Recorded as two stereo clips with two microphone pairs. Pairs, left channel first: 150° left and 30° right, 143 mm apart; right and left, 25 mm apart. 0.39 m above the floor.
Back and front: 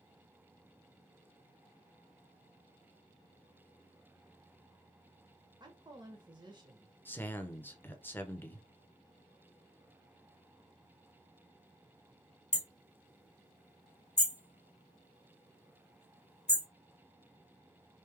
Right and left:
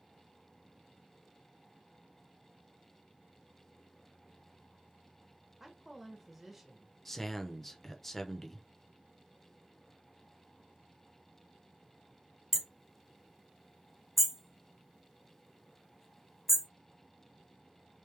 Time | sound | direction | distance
5.6 | a woman speaking | 5° left | 1.2 m
7.0 | a man speaking | 160° right | 0.8 m
12.5 | hammering | 165° left | 1.5 m